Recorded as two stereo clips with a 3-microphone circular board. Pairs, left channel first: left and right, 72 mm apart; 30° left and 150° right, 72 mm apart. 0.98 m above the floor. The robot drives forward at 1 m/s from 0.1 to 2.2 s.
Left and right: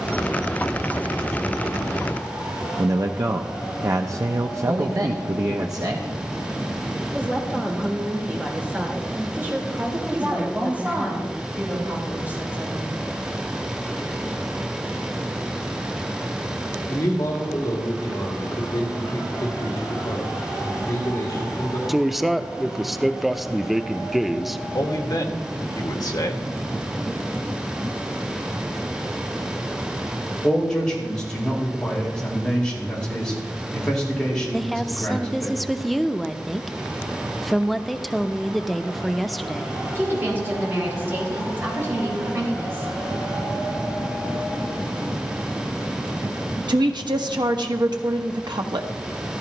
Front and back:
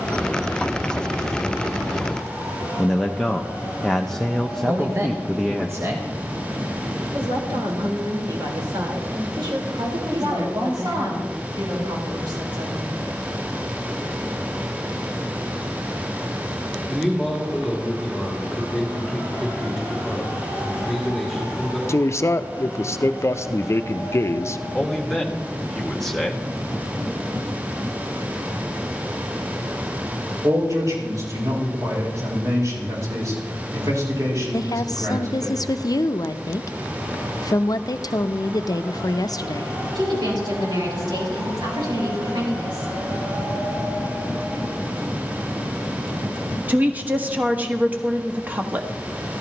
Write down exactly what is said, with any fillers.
And then let go. And sail separately through the air. Say. His left arm hung loosely by his side, and Fisher privately wondered what the hand did not offer sensation. So he sat with a steadfastly vacant gaze. Only then, you would say. All judgments do not require examination, that is, investigation. They have some business with you, I think. From what they told me the day before yesterday. Take advantage of the married estate and its opportunity for kindness. To each discharge he retorted with a couplet.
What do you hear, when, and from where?
2.8 s a man speaking: 50° right, 0.6 m
4.7 s a man speaking: 105° right, 1.2 m
7.1 s a woman speaking: 155° right, 2.5 m
10.1 s a woman speaking: 160° right, 6 m
16.9 s a man speaking: 120° left, 2.5 m
21.9 s a man speaking: straight ahead, 0.6 m
24.7 s a man speaking: 115° left, 1.8 m
30.4 s a man speaking: 170° left, 5 m
34.5 s a woman speaking: straight ahead, 0.5 m
40.0 s a woman speaking: 150° right, 6 m
46.7 s a woman speaking: 85° right, 1.2 m